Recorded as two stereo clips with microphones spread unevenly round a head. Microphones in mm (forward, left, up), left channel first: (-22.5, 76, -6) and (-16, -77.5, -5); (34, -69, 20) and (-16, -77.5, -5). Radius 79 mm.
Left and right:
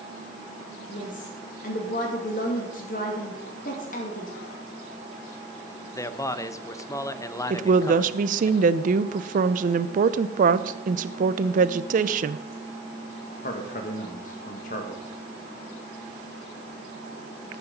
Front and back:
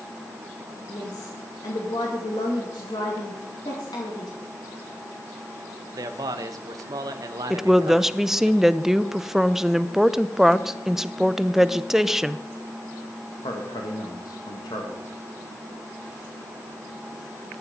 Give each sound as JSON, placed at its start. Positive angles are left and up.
{"t": 0.9, "sound": "a woman speaking", "azimuth_deg": 50, "distance_m": 2.0}
{"t": 5.9, "sound": "a man speaking", "azimuth_deg": 165, "distance_m": 0.7}
{"t": 7.5, "sound": "a woman speaking", "azimuth_deg": -110, "distance_m": 0.6}
{"t": 13.4, "sound": "a man speaking", "azimuth_deg": 50, "distance_m": 1.3}